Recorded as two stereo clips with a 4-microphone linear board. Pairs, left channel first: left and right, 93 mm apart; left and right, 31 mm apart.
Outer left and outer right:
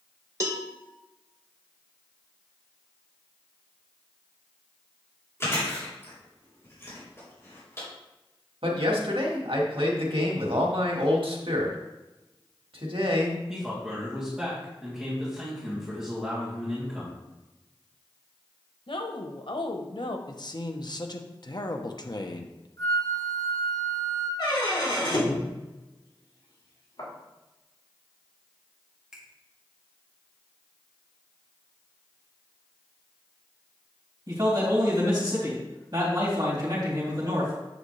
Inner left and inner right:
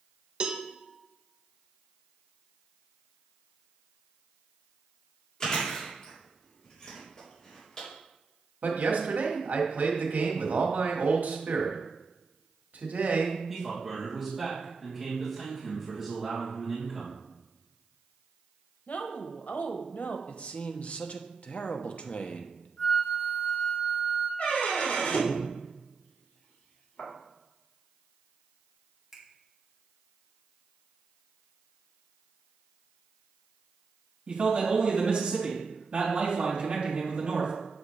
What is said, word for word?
But yesterday I played the game with all my old spirit. Today, He thought Bernard was back and came to thank him for his allowing him an income. No! Oh, no! It seems such a terrible trade. He felt that only the Mississippi, that lifeline connecting him with the North,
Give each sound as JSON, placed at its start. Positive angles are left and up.
{"t": 0.4, "sound": "a cowbell", "side_deg": -35, "distance_m": 0.7}
{"t": 5.4, "sound": "chewing", "side_deg": 30, "distance_m": 3.5}
{"t": 8.6, "sound": "a man speaking", "side_deg": -75, "distance_m": 1.8}
{"t": 13.5, "sound": "a man speaking", "side_deg": -10, "distance_m": 3.0}
{"t": 18.9, "sound": "a woman speaking", "side_deg": 65, "distance_m": 0.9}
{"t": 20.3, "sound": "a man speaking", "side_deg": 50, "distance_m": 0.9}
{"t": 22.8, "sound": "a flute", "side_deg": 45, "distance_m": 3.0}
{"t": 24.4, "sound": "a squeak", "side_deg": 55, "distance_m": 2.5}
{"t": 29.1, "sound": "a finger snap", "side_deg": -10, "distance_m": 2.5}
{"t": 34.3, "sound": "a man speaking", "side_deg": -45, "distance_m": 3.0}